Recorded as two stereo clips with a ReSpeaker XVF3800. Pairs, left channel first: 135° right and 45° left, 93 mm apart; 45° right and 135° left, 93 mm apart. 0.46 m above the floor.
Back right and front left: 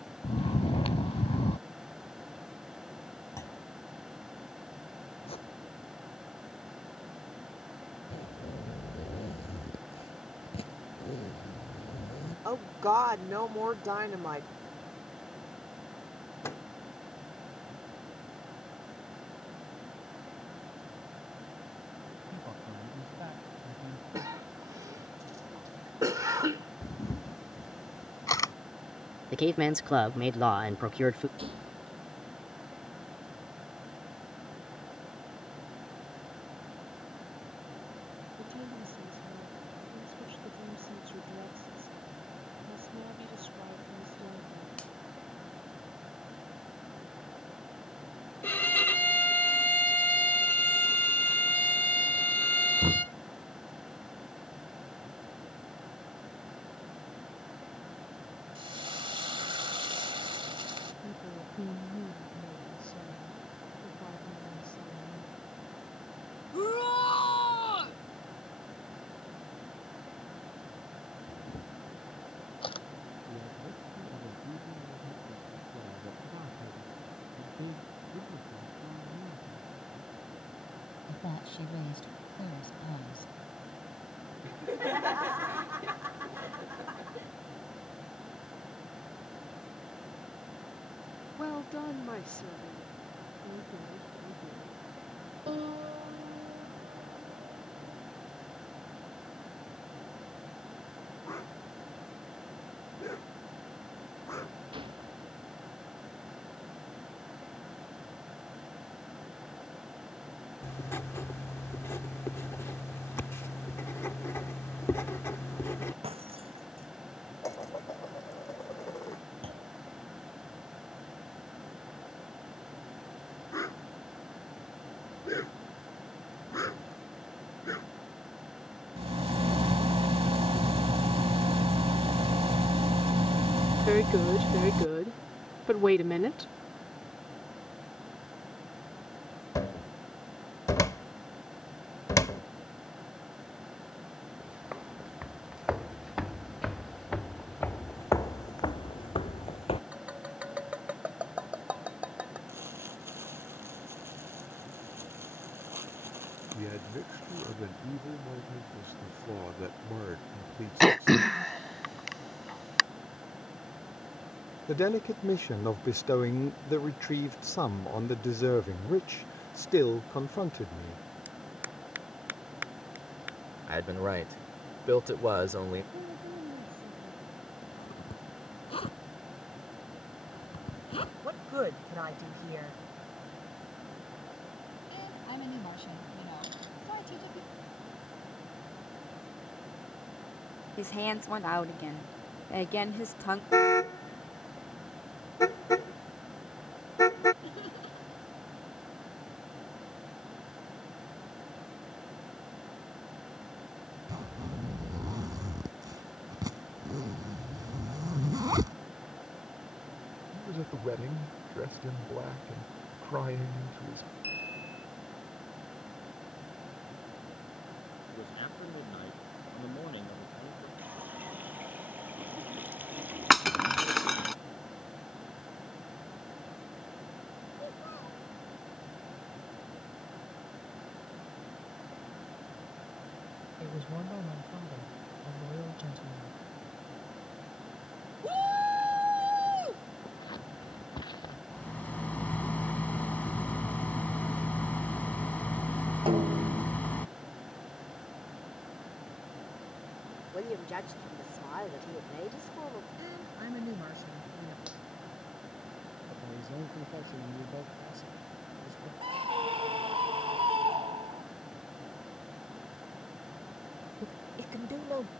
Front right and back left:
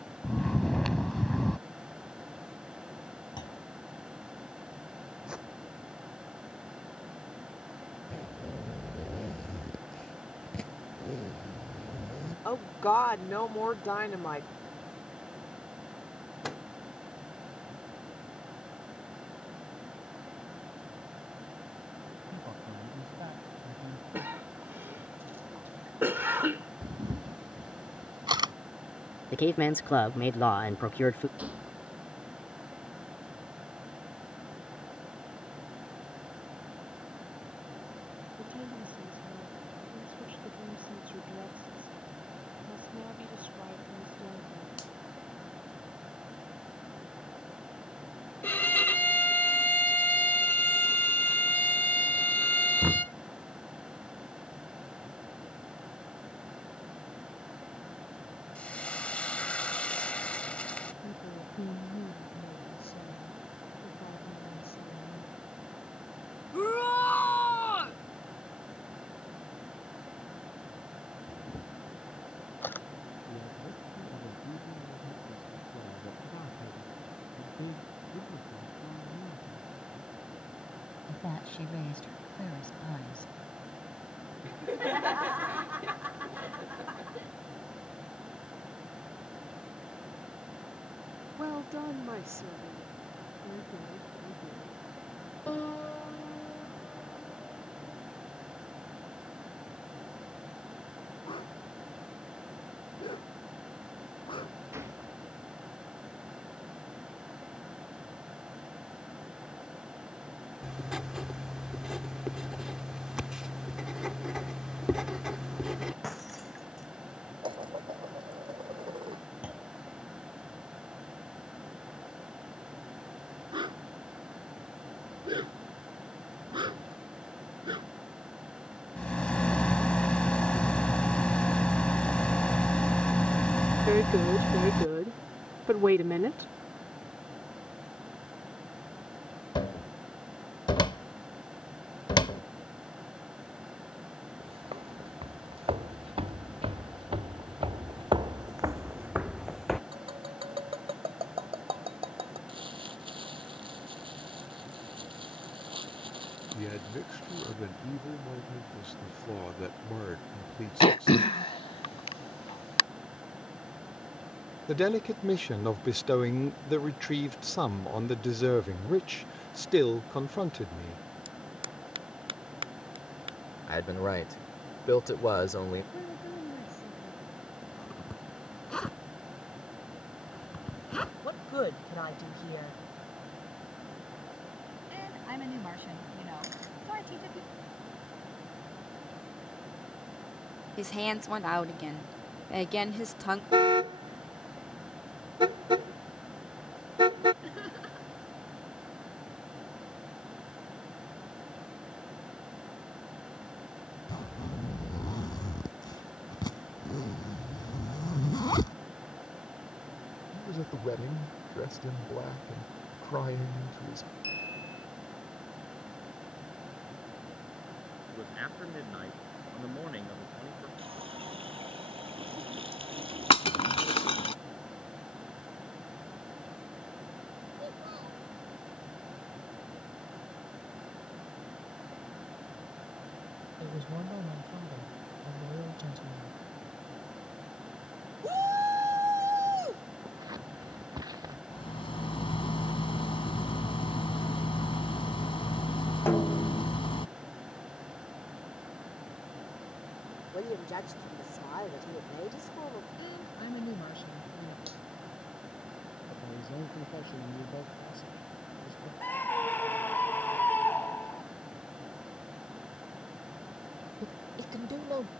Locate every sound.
0.2 s snoring: 130° right
3.4 s a clunk: 80° right
5.3 s a whoosh: 145° right
8.1 s a zipper: 125° right
12.4 s a woman speaking: 15° left
16.4 s a microwave: 135° right
22.3 s a man speaking: 95° left
24.1 s a cough: 80° left
26.8 s a camera shutter: 170° left
29.3 s a man speaking: 20° right
31.4 s a gunshot: 60° left
38.4 s a woman speaking: 60° left
44.8 s a finger snap: 60° right
48.4 s a violin: 90° right
52.8 s knocking: 60° left
58.5 s frying: 30° left
61.0 s a woman speaking: 55° right
66.5 s a shout: 115° right
71.3 s a camera shutter: 115° right
73.3 s a man speaking: 10° right
76.2 s a man speaking: 5° left
81.1 s a woman speaking: 120° right
84.4 s laughter: 85° left
91.4 s a woman speaking: 155° left
93.4 s a woman speaking: 10° left
95.5 s a piano: 30° left
101.3 s a whoosh: 75° right
104.7 s a gunshot: 75° left
110.6 s writing: 150° right
116.0 s breaking glass: 45° left
117.4 s dishes clattering: 165° left
119.4 s a clunk: 60° left
123.5 s a whoosh: 170° left
129.0 s a rattle: 35° left
133.9 s a woman speaking: 125° left
139.6 s a cupboard door: 80° right
144.4 s footsteps: 120° left; by 149.8 s 130° right
149.9 s tapping: 120° left
152.5 s crumpling: 110° left
156.5 s a man speaking: 30° left
160.8 s throat clearing: 45° right
164.7 s a man speaking: 130° right
171.2 s a clap: 115° left
173.7 s a man speaking: 5° right
175.9 s a woman speaking: 15° left
177.6 s a zipper: 125° right
181.2 s a woman speaking: 10° right
184.9 s a woman speaking: 155° right
186.4 s a camera shutter: 75° left
190.8 s a woman speaking: 125° right
193.5 s a car horn: 170° left
197.4 s laughter: 145° right
204.1 s a zipper: 5° right
210.3 s a man speaking: 20° right
214.2 s a clink: 25° right
218.1 s a man speaking: 150° right
220.8 s a running tap: 115° left
223.3 s breaking glass: 45° right
227.6 s a child speaking: 160° left
233.6 s a woman speaking: 120° left
238.2 s a shout: 110° left
240.1 s scissors: 175° right
241.5 s a rattle: 65° right
246.1 s a snare drum: 20° left
250.3 s a woman speaking: 60° right
253.0 s a woman speaking: 10° right
254.7 s a finger snap: 125° left
256.1 s a man speaking: 5° right
259.0 s a scream: 25° left
264.0 s a woman speaking: 100° left